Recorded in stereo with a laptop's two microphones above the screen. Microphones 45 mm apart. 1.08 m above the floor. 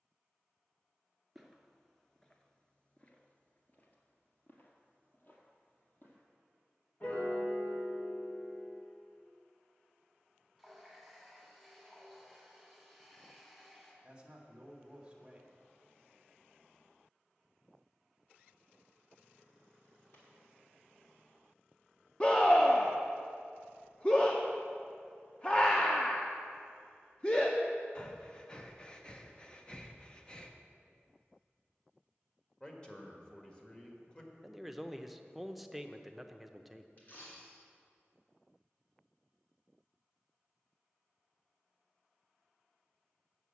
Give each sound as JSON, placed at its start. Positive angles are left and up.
{"t": 1.4, "sound": "footsteps", "side_deg": 0, "distance_m": 1.1}
{"t": 7.0, "sound": "a piano", "side_deg": 40, "distance_m": 1.7}
{"t": 10.6, "sound": "a running tap", "side_deg": 10, "distance_m": 2.0}
{"t": 14.0, "sound": "a man speaking", "side_deg": -25, "distance_m": 1.1}
{"t": 20.1, "sound": "a pop", "side_deg": 55, "distance_m": 2.0}
{"t": 22.2, "sound": "a scream", "side_deg": 25, "distance_m": 0.7}
{"t": 27.9, "sound": "breathing", "side_deg": 20, "distance_m": 0.6}
{"t": 32.6, "sound": "a man speaking", "side_deg": 20, "distance_m": 1.8}
{"t": 34.4, "sound": "a man speaking", "side_deg": 0, "distance_m": 0.7}
{"t": 37.0, "sound": "a dropped coin", "side_deg": 40, "distance_m": 2.5}